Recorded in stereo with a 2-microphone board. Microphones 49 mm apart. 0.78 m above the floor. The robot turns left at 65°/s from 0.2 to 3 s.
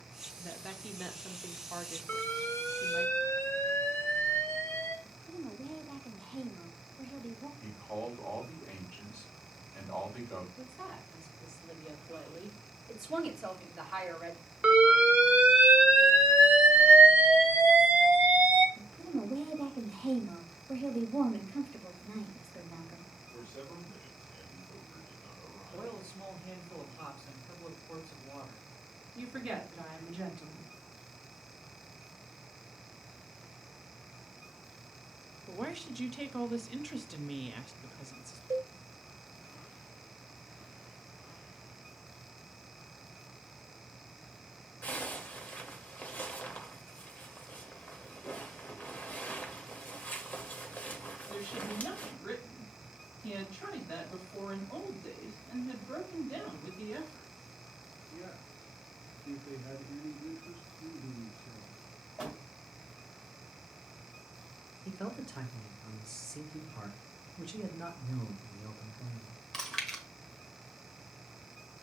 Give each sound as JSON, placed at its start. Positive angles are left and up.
{"t": 0.4, "sound": "a woman speaking", "side_deg": 10, "distance_m": 0.6}
{"t": 2.1, "sound": "an alarm", "azimuth_deg": 120, "distance_m": 0.8}
{"t": 5.0, "sound": "a woman speaking", "side_deg": 15, "distance_m": 0.5}
{"t": 7.6, "sound": "a man speaking", "side_deg": 15, "distance_m": 3.0}
{"t": 10.6, "sound": "a woman speaking", "side_deg": 15, "distance_m": 2.0}
{"t": 12.9, "sound": "a woman speaking", "side_deg": -5, "distance_m": 2.0}
{"t": 14.6, "sound": "an alarm", "side_deg": -25, "distance_m": 1.1}
{"t": 18.8, "sound": "a woman speaking", "side_deg": 15, "distance_m": 0.7}
{"t": 23.3, "sound": "a man speaking", "side_deg": 40, "distance_m": 2.0}
{"t": 25.7, "sound": "a man speaking", "side_deg": 40, "distance_m": 3.0}
{"t": 29.1, "sound": "a woman speaking", "side_deg": -15, "distance_m": 3.0}
{"t": 35.5, "sound": "a woman speaking", "side_deg": 0, "distance_m": 0.6}
{"t": 38.5, "sound": "a cowbell", "side_deg": -60, "distance_m": 0.6}
{"t": 44.8, "sound": "a zipper", "side_deg": 35, "distance_m": 0.9}
{"t": 51.3, "sound": "a woman speaking", "side_deg": 20, "distance_m": 4.0}
{"t": 58.1, "sound": "a man speaking", "side_deg": 20, "distance_m": 1.9}
{"t": 62.2, "sound": "a door slam", "side_deg": 5, "distance_m": 4.0}
{"t": 64.8, "sound": "a man speaking", "side_deg": 10, "distance_m": 0.9}
{"t": 69.5, "sound": "chewing", "side_deg": 10, "distance_m": 1.0}